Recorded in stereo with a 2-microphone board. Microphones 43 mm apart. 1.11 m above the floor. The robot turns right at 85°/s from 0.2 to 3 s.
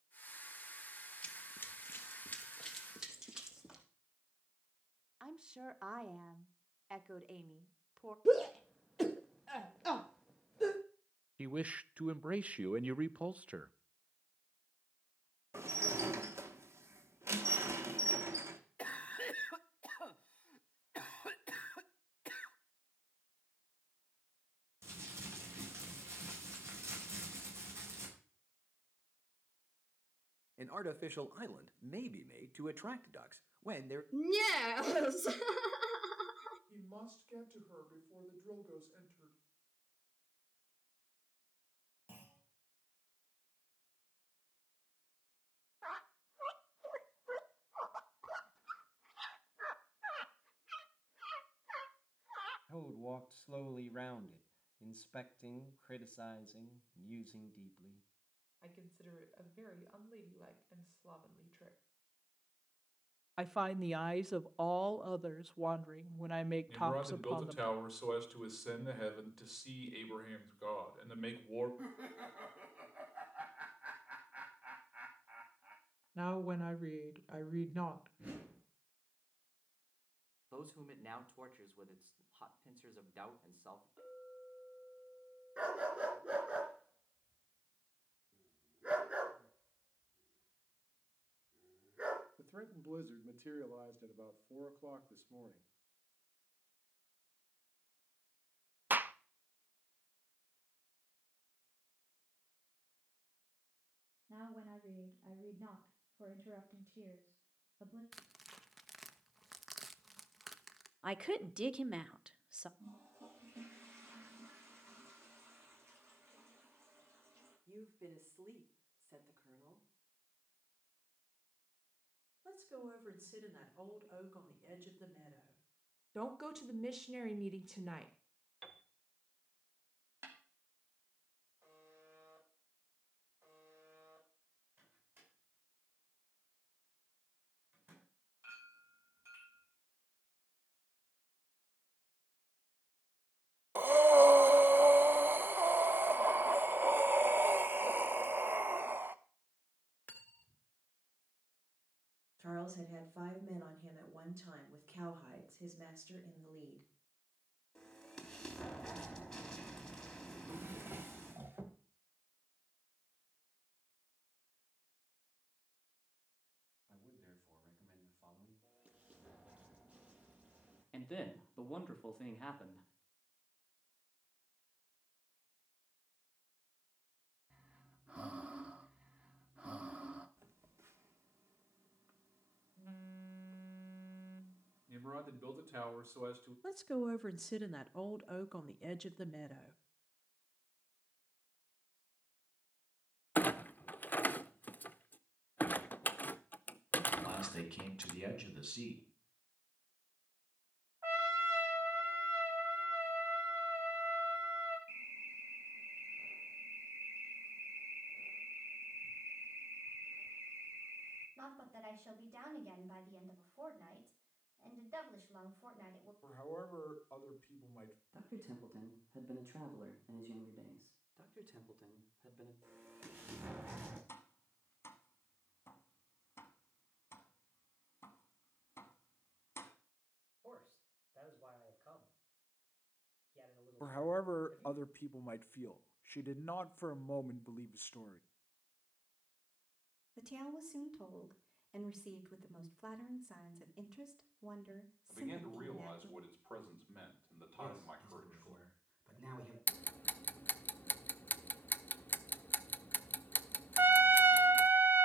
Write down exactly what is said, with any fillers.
I'm sure I am, echoed Amy. Poor... She wished to embrace you, and you repulsed her. An artificial island may be made to attract ducks when they're... Yes! He must get to her before the Drogos entered. Toad walked slowly round it, inspecting, criticizing, musing deeply. I consider it a very unladylike and slovenly trick. I find the eyes of all others wandering when I make Nimrod tops upon them. Nimrod built a tower so as to ascend to heaven to see Abraham's God and to make war. Now when I read, I read not. Those whom it now tortures with its hot pincers of doubt and self... The threatened blizzard materialized at about four o'clock this morning. Now when I read, I read not, for interrupting tears. A blitz... I couldn't dig him out, so... You've been asleep, said the colonel. Let's go over and sit in that old oak on the edge of the meadow. Don't go to the missionary meeting tonight. Charles had had five men on him at one time, with Cowhides, his master, in the lead. I would therefore recommend the following. And then, the wonderful thing happened. Nimrod had built a tower so as to... Let's go over and sit in that old oak on the edge of the meadow. At last they came to the edge of the sea. Not but that I shall be down again by the end of a fortnight. And a devilish long fortnight it will... Or however other people might... Doctor Templeton had been a traveler in his younger days. Doctor Templeton had been a... Of course, that is why I have come. He added a little... Or however other people might feel, she did not for a moment believe his story. The tale was soon told, and received with the most flattering signs of interest, wonder, I began to realize what its presence meant, and the tide of my courage flew. But now we have...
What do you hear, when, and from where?
1.2 s running footsteps: 25° left (ahead or behind), 1.5 m; by 3.8 s 15° right (ahead or behind), 3.5 m
5.2 s a woman speaking: 20° right (ahead or behind), 1.0 m
8.2 s a shout: centre (ahead or behind), 0.9 m
11.4 s a man speaking: 30° right (ahead or behind), 0.5 m
15.5 s dishes clattering: 80° right, 1.4 m
18.8 s a cough: 30° left (ahead or behind), 0.6 m
24.8 s crumpling: 80° right, 5 m
30.6 s a man speaking: 55° right (ahead or behind), 0.9 m
34.1 s laughter: centre (ahead or behind), 1.0 m
36.7 s a woman speaking: 50° right (ahead or behind), 6 m
42.1 s a clunk: 45° right (ahead or behind), 2.5 m
45.8 s a squeak: centre (ahead or behind), 0.6 m
52.7 s a man speaking: 15° left (ahead or behind), 0.9 m
58.6 s a woman speaking: 25° right (ahead or behind), 1.7 m
63.4 s a woman speaking: 10° right (ahead or behind), 0.5 m
66.7 s a man speaking: 5° right (ahead or behind), 3 m
71.8 s laughter: 30° right (ahead or behind), 2.5 m
76.2 s a woman speaking: 20° right (ahead or behind), 1.3 m
78.2 s a whoosh: 35° right (ahead or behind), 8.5 m
80.5 s a man speaking: 35° right (ahead or behind), 1.7 m
84.0 s a clink: 30° right (ahead or behind), 9 m
85.6 s a dog barking: 30° right (ahead or behind), 4.5 m
92.4 s a man speaking: 65° right (ahead or behind), 1.6 m
98.9 s a gunshot: 45° right (ahead or behind), 0.5 m
104.3 s a woman speaking: 85° right, 2 m
108.1 s tearing paper: centre (ahead or behind), 0.8 m
111.0 s a woman speaking: 20° right (ahead or behind), 0.8 m
112.8 s a toilet flushing: 65° right (ahead or behind), 6.5 m
117.7 s a woman speaking: 70° right (ahead or behind), 3.5 m
122.5 s a woman speaking: 55° right (ahead or behind), 4.5 m
126.2 s a woman speaking: 5° right (ahead or behind), 0.9 m
128.6 s a piano: 5° left (ahead or behind), 1.4 m
130.2 s a snare drum: 70° right (ahead or behind), 3 m
131.6 s a buzzer: 75° right (ahead or behind), 6.5 m
134.8 s a microwave: 50° right (ahead or behind), 6 m
138.4 s a clink: 85° right, 6 m
143.8 s breathing: 50° right (ahead or behind), 0.8 m
150.1 s cutlery clinking: 40° left (ahead or behind), 1.5 m
152.4 s a woman speaking: 85° right, 5.5 m
157.8 s an explosion: 15° left (ahead or behind), 3 m
160.3 s a drawer: 50° right (ahead or behind), 1.7 m
166.9 s a man speaking: 90° right, 6 m
168.6 s an explosion: 30° right (ahead or behind), 9 m
170.9 s a man speaking: 15° left (ahead or behind), 1.8 m
177.5 s breathing: 25° right (ahead or behind), 1.1 m
180.4 s a phone buzzing: 75° right (ahead or behind), 1.4 m
184.9 s a man speaking: 80° right, 3.5 m
186.6 s a woman speaking: 5° left (ahead or behind), 0.6 m
193.3 s a clunk: 40° left (ahead or behind), 0.6 m
197.1 s a man speaking: 20° right (ahead or behind), 4.5 m
201.0 s a trumpet: 70° right (ahead or behind), 4 m
204.9 s an alarm: 75° right (ahead or behind), 3.5 m
211.4 s a woman speaking: 85° right, 5.5 m
216.2 s a man speaking: 35° left (ahead or behind), 2.5 m
218.1 s a man speaking: 70° right (ahead or behind), 2.5 m
221.2 s a man speaking: 30° right (ahead or behind), 3.5 m
222.6 s an explosion: 50° right (ahead or behind), 5.5 m
224.1 s tapping: 65° left (ahead or behind), 1.4 m
230.4 s a man speaking: 45° right (ahead or behind), 6.5 m
233.8 s a man speaking: 55° left (ahead or behind), 0.6 m
240.2 s a woman speaking: 15° right (ahead or behind), 3 m
245.1 s a man speaking: 40° right (ahead or behind), 5 m
247.6 s a man speaking: 30° right (ahead or behind), 5.5 m
249.7 s ticking: 45° left (ahead or behind), 0.6 m
253.8 s a trumpet: 50° right (ahead or behind), 0.6 m